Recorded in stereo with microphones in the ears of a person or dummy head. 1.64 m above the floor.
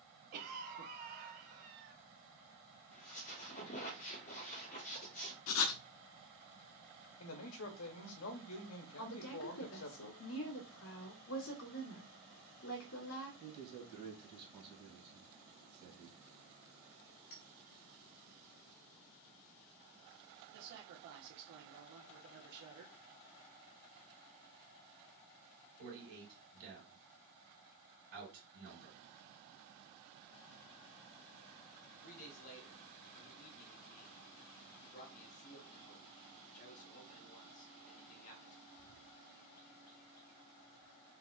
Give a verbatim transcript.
In the nature of things, no union can On the deck of the vessel, near the prow, was a glimmer, like the lack... It is a great responsibility, said he. A sacrifice, exclaimed Alma, with another shudder. Forty-eight down. Outnumbered. Three days later, when the evening came, he brought me a sealed envelope, which I was to open at once if anything happened to me.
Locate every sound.
0.3 s a cough: 45° right (ahead or behind), 1.0 m
2.9 s a squeak: 40° left (ahead or behind), 1.8 m
5.5 s writing: 75° left (ahead or behind), 0.5 m
7.2 s a man speaking: 70° left (ahead or behind), 0.8 m
9.0 s a woman speaking: 75° left (ahead or behind), 1.7 m
13.4 s a man speaking: 30° right (ahead or behind), 1.9 m
17.3 s a clink: 55° left (ahead or behind), 1.1 m
20.5 s a man speaking: 60° right (ahead or behind), 1.3 m
25.8 s a man speaking: 55° right (ahead or behind), 2.5 m
32.0 s a man speaking: 40° left (ahead or behind), 1.2 m
38.8 s a bird: 45° left (ahead or behind), 0.7 m